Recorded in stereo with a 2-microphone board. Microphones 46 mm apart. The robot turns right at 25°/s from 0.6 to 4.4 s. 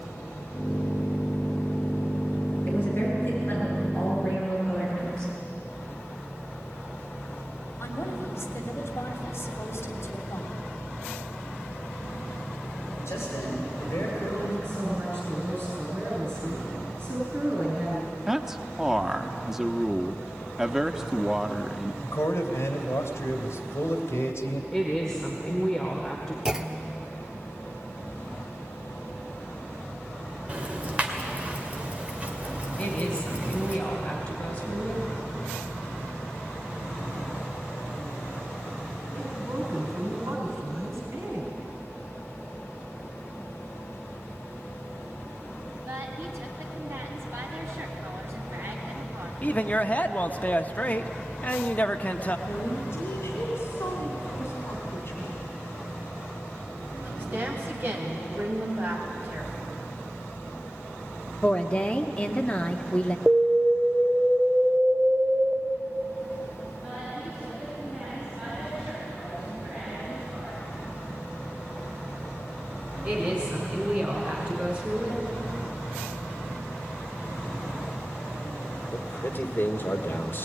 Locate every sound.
2.6 s a woman speaking: 120° left, 9 m; by 5.3 s 165° left, 9 m
7.8 s a woman speaking: 60° left (ahead or behind), 3 m
13.0 s a man speaking: 55° left (ahead or behind), 8.5 m
14.6 s a woman speaking: 50° right (ahead or behind), 7.5 m
18.3 s a man speaking: 10° right (ahead or behind), 1.0 m
22.0 s a man speaking: 70° left (ahead or behind), 2.5 m
24.7 s a woman speaking: 10° left (ahead or behind), 1.9 m
26.4 s a clunk: 15° right (ahead or behind), 0.9 m
30.5 s ticking: 30° right (ahead or behind), 2 m
32.8 s a woman speaking: 25° left (ahead or behind), 4 m
39.1 s a woman speaking: 60° right (ahead or behind), 5 m
45.8 s a woman speaking: 60° right (ahead or behind), 4 m
49.4 s a man speaking: 30° left (ahead or behind), 0.9 m
52.5 s a woman speaking: 65° left (ahead or behind), 2.5 m
57.0 s a woman speaking: 40° right (ahead or behind), 3 m
61.4 s a woman speaking: 20° left (ahead or behind), 1.3 m
63.3 s an alarm: 15° right (ahead or behind), 1.0 m
66.8 s a woman speaking: 20° right (ahead or behind), 6.5 m
73.0 s a woman speaking: 25° right (ahead or behind), 7.5 m
78.9 s a man speaking: 45° left (ahead or behind), 1.6 m